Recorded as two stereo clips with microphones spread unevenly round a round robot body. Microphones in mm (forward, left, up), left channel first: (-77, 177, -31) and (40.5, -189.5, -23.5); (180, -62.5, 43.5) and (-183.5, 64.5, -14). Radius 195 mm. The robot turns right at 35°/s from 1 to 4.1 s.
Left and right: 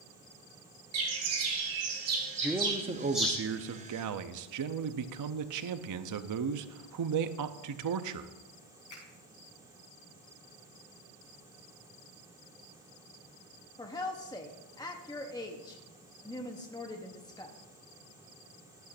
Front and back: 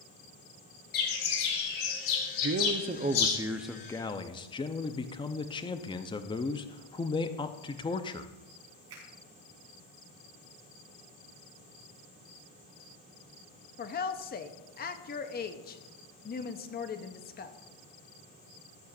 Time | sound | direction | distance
0.9 | a bird | 60° right | 2 m
2.4 | a man speaking | 160° right | 0.6 m
8.9 | a finger snap | 125° left | 5 m
13.8 | a woman speaking | 40° left | 0.7 m